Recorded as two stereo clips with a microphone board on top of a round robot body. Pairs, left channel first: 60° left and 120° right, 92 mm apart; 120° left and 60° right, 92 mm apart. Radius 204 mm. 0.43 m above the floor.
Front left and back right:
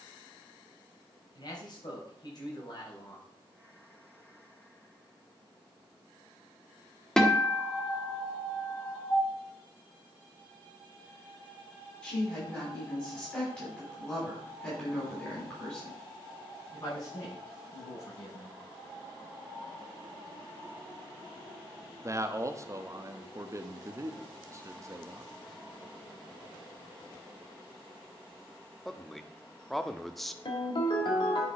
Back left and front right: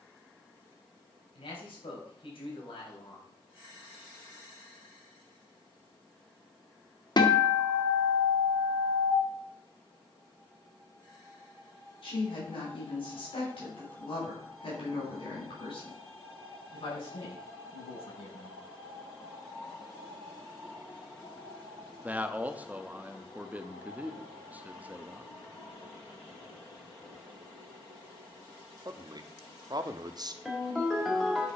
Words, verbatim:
And as he spoke, he drew the lad along. She had not even suspected that the lover had been over there in person. If I mistake, you will forgive me. That also I am forbidden to do, said Zadok. Suddenly, Robin Hood's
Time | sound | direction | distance
1.4 | a man speaking | 100° left | 4.5 m
7.2 | a guitar | 140° left | 1.9 m
12.0 | a woman speaking | 135° left | 5.5 m
16.7 | a man speaking | 110° left | 7 m
22.0 | a man speaking | 120° right | 1.3 m
28.9 | a man speaking | 30° right | 1.1 m
30.4 | a ringtone | 30° left | 2 m